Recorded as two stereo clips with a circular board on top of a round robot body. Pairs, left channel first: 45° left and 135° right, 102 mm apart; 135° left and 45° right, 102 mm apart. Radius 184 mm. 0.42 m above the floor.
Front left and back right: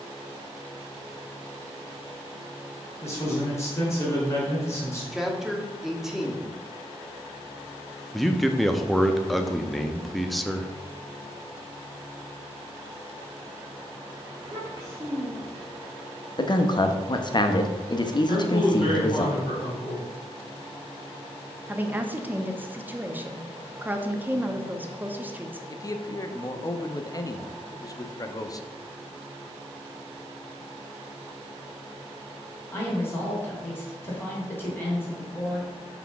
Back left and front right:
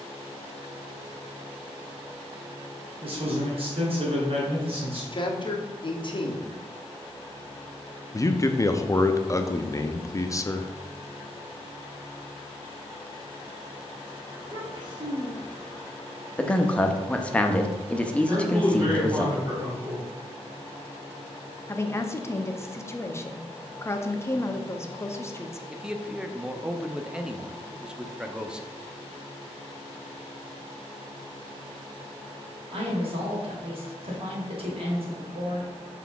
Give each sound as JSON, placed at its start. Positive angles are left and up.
{"t": 3.0, "sound": "a man speaking", "azimuth_deg": -20, "distance_m": 1.9}
{"t": 5.1, "sound": "a man speaking", "azimuth_deg": 140, "distance_m": 1.4}
{"t": 8.1, "sound": "a man speaking", "azimuth_deg": 130, "distance_m": 0.8}
{"t": 14.4, "sound": "a child speaking", "azimuth_deg": -80, "distance_m": 1.3}
{"t": 16.4, "sound": "a man speaking", "azimuth_deg": 60, "distance_m": 0.9}
{"t": 18.3, "sound": "a man speaking", "azimuth_deg": 5, "distance_m": 3.0}
{"t": 21.7, "sound": "a woman speaking", "azimuth_deg": 170, "distance_m": 0.9}
{"t": 25.7, "sound": "a man speaking", "azimuth_deg": 30, "distance_m": 0.8}
{"t": 32.7, "sound": "a woman speaking", "azimuth_deg": -25, "distance_m": 3.0}